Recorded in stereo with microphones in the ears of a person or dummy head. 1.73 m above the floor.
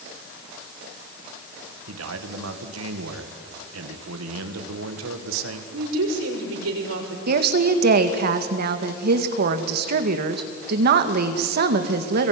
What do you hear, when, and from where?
1.9 s a man speaking: 75° right (ahead or behind), 2 m
5.7 s a woman speaking: 85° right, 6.5 m
7.3 s a woman speaking: 50° right (ahead or behind), 1.9 m